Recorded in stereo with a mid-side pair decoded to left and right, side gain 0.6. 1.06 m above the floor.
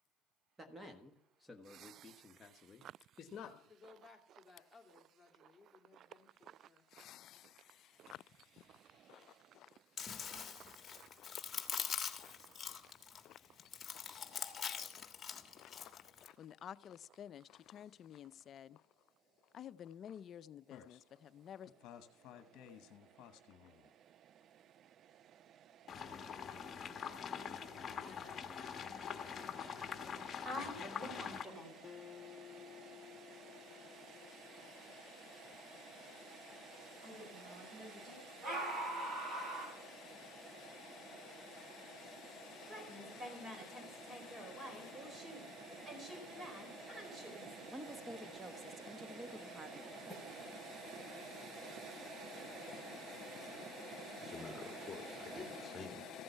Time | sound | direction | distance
0.6 | a man speaking | 25° right | 1.6 m
3.7 | a woman speaking | straight ahead | 3 m
10.0 | chewing | 25° left | 1.6 m
16.4 | a woman speaking | 40° left | 0.5 m
20.7 | a man speaking | 55° left | 1.1 m
25.9 | boiling | 30° left | 1.3 m
30.4 | a woman speaking | 20° right | 5.5 m
31.8 | a guitar | 25° left | 0.6 m
37.0 | a woman speaking | 70° right | 7.5 m
38.4 | a scream | 50° right | 9.5 m
42.7 | a woman speaking | 30° right | 4 m
47.7 | a woman speaking | 25° right | 1.3 m
50.1 | footsteps | 30° right | 6 m
54.2 | a man speaking | 15° left | 3 m